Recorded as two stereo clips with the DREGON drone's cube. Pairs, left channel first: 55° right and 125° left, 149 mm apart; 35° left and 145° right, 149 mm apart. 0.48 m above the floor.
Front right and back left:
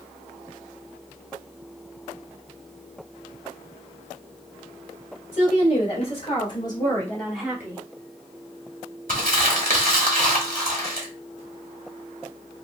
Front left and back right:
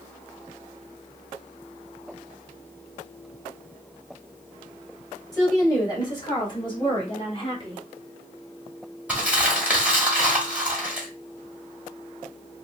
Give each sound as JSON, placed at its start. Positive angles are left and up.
{"t": 5.3, "sound": "a woman speaking", "azimuth_deg": -30, "distance_m": 2.5}
{"t": 9.1, "sound": "crumpling", "azimuth_deg": 135, "distance_m": 1.4}